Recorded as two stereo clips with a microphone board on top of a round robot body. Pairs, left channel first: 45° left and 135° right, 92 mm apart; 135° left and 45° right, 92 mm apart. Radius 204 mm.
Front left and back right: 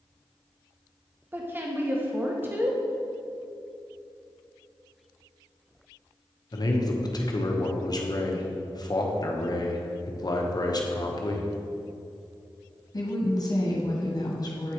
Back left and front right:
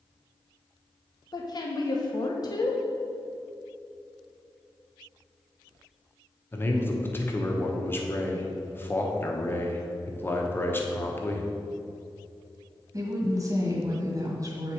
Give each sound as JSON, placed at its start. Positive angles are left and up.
{"t": 1.3, "sound": "a woman speaking", "azimuth_deg": 165, "distance_m": 1.0}
{"t": 6.5, "sound": "a man speaking", "azimuth_deg": 75, "distance_m": 1.1}
{"t": 12.9, "sound": "a woman speaking", "azimuth_deg": 5, "distance_m": 1.7}